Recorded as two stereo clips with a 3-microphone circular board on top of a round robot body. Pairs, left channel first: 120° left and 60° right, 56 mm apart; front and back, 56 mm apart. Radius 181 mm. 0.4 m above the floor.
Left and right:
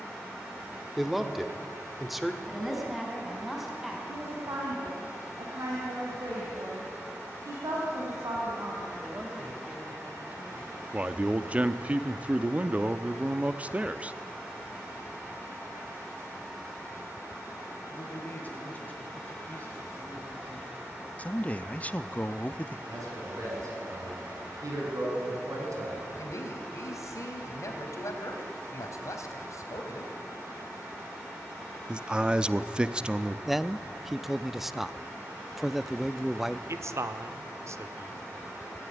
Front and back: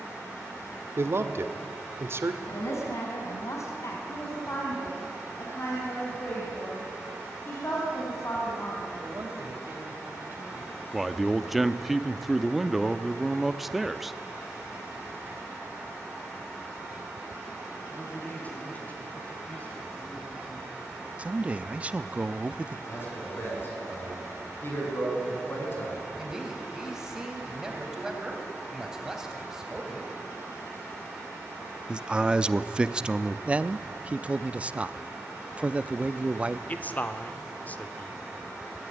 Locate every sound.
1.0 s a man speaking: 145° right, 1.8 m
2.5 s a woman speaking: 30° left, 4.5 m
4.1 s a woman speaking: 50° right, 4.5 m
9.0 s a man speaking: 125° right, 4 m
10.9 s a man speaking: 95° right, 1.1 m
17.9 s a man speaking: 60° left, 5 m
21.2 s a man speaking: 145° left, 0.9 m
22.9 s a man speaking: 45° right, 7 m
26.2 s a man speaking: 100° left, 3.5 m
31.9 s a man speaking: 120° right, 1.0 m
33.5 s a man speaking: 140° right, 0.8 m
36.7 s a man speaking: 55° right, 1.5 m